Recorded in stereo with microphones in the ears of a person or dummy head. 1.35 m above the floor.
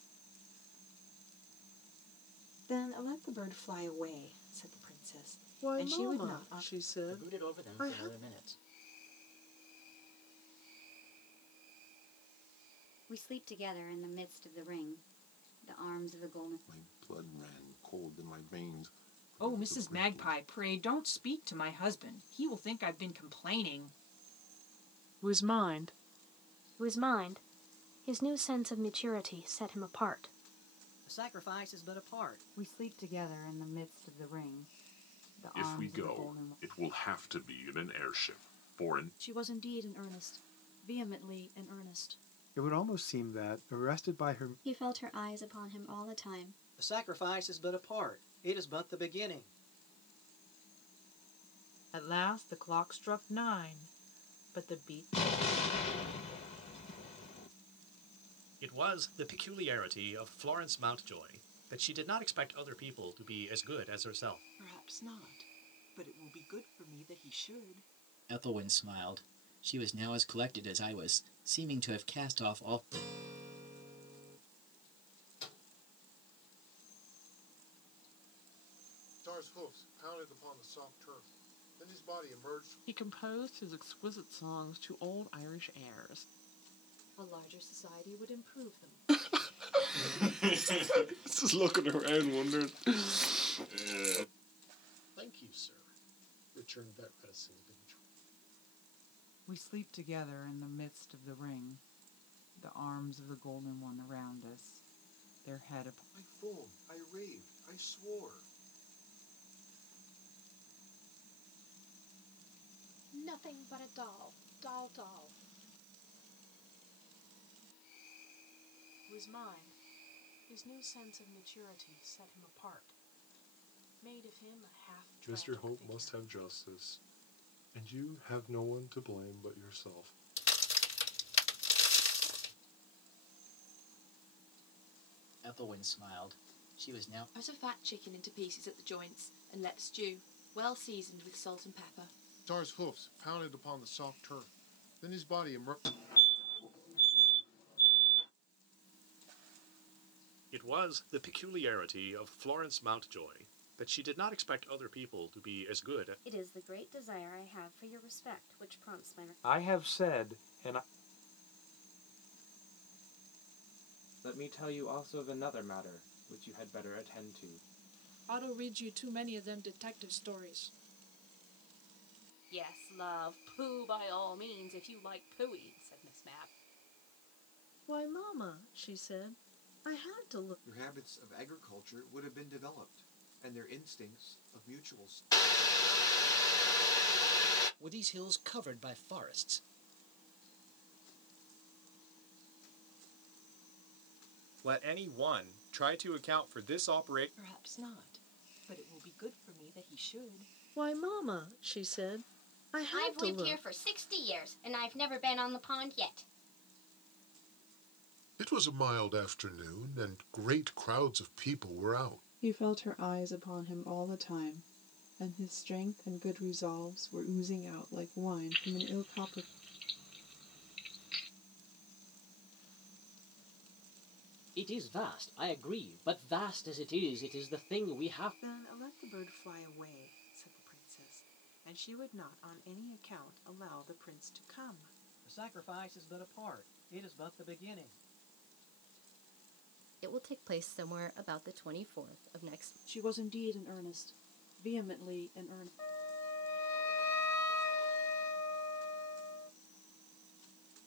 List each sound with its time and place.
2.7 s a woman speaking: 40° left (ahead or behind), 2 m
5.6 s a woman speaking: 25° left (ahead or behind), 1.4 m
7.1 s a man speaking: 60° left (ahead or behind), 1.9 m
13.1 s a woman speaking: 45° left (ahead or behind), 2 m
16.7 s a man speaking: 65° left (ahead or behind), 0.9 m
19.4 s a woman speaking: 55° left (ahead or behind), 1.4 m
25.2 s a woman speaking: 5° right (ahead or behind), 0.6 m
26.8 s a woman speaking: 10° right (ahead or behind), 0.5 m
31.1 s a man speaking: 70° left (ahead or behind), 0.8 m
32.6 s a woman speaking: 55° left (ahead or behind), 0.8 m
35.5 s a man speaking: 70° left (ahead or behind), 0.9 m
39.2 s a woman speaking: 55° left (ahead or behind), 1.3 m
42.6 s a man speaking: 60° left (ahead or behind), 0.6 m
44.6 s a woman speaking: 10° left (ahead or behind), 2.5 m
46.8 s a man speaking: 25° left (ahead or behind), 1.4 m
51.9 s a woman speaking: 45° left (ahead or behind), 0.7 m
55.1 s an explosion: 40° left (ahead or behind), 0.8 m
58.6 s a man speaking: 75° right (ahead or behind), 0.7 m
64.6 s a woman speaking: 10° left (ahead or behind), 2.5 m
68.3 s a man speaking: 35° right (ahead or behind), 0.9 m
72.9 s a guitar: 20° right (ahead or behind), 0.9 m
75.4 s a microwave: 65° left (ahead or behind), 1.9 m
79.2 s a man speaking: 30° left (ahead or behind), 2.5 m
82.9 s a woman speaking: 75° left (ahead or behind), 0.7 m
87.2 s a woman speaking: 75° left (ahead or behind), 1.5 m
89.1 s laughter: 5° right (ahead or behind), 0.6 m
95.2 s a man speaking: 45° left (ahead or behind), 2 m
99.5 s a woman speaking: 75° left (ahead or behind), 0.6 m
106.1 s a man speaking: 25° left (ahead or behind), 2 m
113.1 s a woman speaking: 50° left (ahead or behind), 2 m
119.1 s a woman speaking: 50° left (ahead or behind), 2.5 m
125.3 s a man speaking: 80° left, 1.3 m
130.4 s a crack: 40° left (ahead or behind), 2.5 m
135.4 s a man speaking: 30° left (ahead or behind), 2 m
137.3 s a woman speaking: 60° left (ahead or behind), 1.6 m
142.5 s a man speaking: 50° left (ahead or behind), 0.7 m
145.8 s a fire alarm: 25° left (ahead or behind), 2 m
150.5 s a man speaking: 70° right (ahead or behind), 0.6 m
156.2 s a woman speaking: 50° left (ahead or behind), 1.1 m
159.4 s a man speaking: 45° left (ahead or behind), 0.7 m
164.2 s a man speaking: 60° left (ahead or behind), 1.1 m
168.3 s a woman speaking: 45° right (ahead or behind), 0.6 m
172.5 s a woman speaking: 80° left, 1.3 m
177.9 s a woman speaking: 80° left, 1.1 m
180.7 s a man speaking: 55° left (ahead or behind), 1.6 m
185.3 s boiling: 30° left (ahead or behind), 1.6 m
187.8 s a man speaking: 40° right (ahead or behind), 0.7 m
194.6 s a man speaking: 65° right (ahead or behind), 0.6 m
197.4 s a woman speaking: 15° left (ahead or behind), 2 m
200.8 s a woman speaking: 10° right (ahead or behind), 0.9 m
202.9 s a woman speaking: 15° left (ahead or behind), 2.5 m
208.4 s a man speaking: 85° right, 0.7 m
212.4 s a woman speaking: 45° left (ahead or behind), 1.5 m
218.5 s keys jangling: 10° left (ahead or behind), 2.5 m
224.6 s a man speaking: 15° left (ahead or behind), 1.2 m
228.4 s a woman speaking: 75° left (ahead or behind), 1.2 m
235.2 s a man speaking: 40° left (ahead or behind), 0.9 m
240.0 s a woman speaking: 50° right (ahead or behind), 0.5 m
242.9 s a woman speaking: 40° left (ahead or behind), 1.6 m
245.8 s a flute: 25° left (ahead or behind), 0.7 m